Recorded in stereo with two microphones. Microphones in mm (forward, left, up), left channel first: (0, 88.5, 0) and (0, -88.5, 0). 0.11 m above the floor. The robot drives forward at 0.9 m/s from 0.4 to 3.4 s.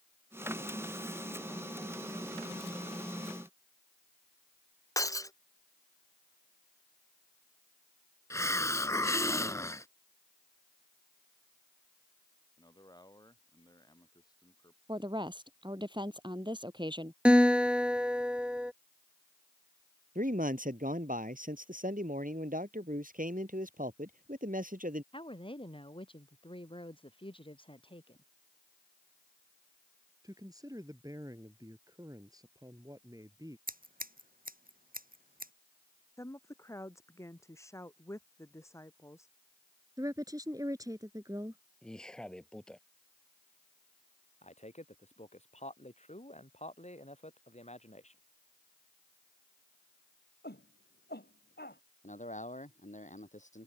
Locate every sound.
5.0 s breaking glass: 20° left (ahead or behind)
8.3 s a hiss: 20° left (ahead or behind)
12.6 s a man speaking: 25° left (ahead or behind)
14.9 s a woman speaking: 30° right (ahead or behind)
17.2 s a guitar: 5° right (ahead or behind)
20.1 s a man speaking: 55° right (ahead or behind)
25.1 s a woman speaking: 30° left (ahead or behind)
30.2 s a man speaking: 20° right (ahead or behind)
33.7 s scissors: 60° right (ahead or behind)
36.2 s a woman speaking: 20° left (ahead or behind)
40.0 s a woman speaking: 20° right (ahead or behind)
41.8 s a man speaking: 5° left (ahead or behind)
44.4 s a man speaking: 45° left (ahead or behind)
50.4 s a shout: 80° left
52.0 s a man speaking: 50° left (ahead or behind)